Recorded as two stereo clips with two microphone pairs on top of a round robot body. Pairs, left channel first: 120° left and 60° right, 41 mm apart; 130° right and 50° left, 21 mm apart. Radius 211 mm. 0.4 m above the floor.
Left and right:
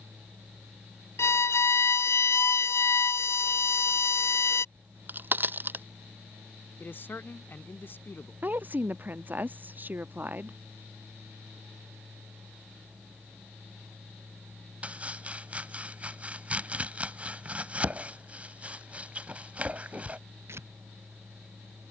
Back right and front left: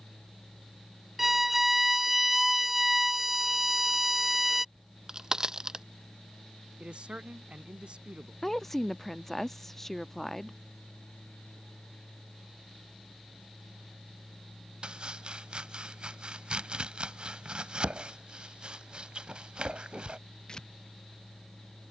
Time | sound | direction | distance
1.2 | a violin | 125° left | ?
4.8 | a crack | 15° right | ?
6.8 | a man speaking | 85° left | ?
8.4 | a woman speaking | 65° right | ?
14.8 | chopping | straight ahead | ?
20.5 | tearing paper | 75° right | ?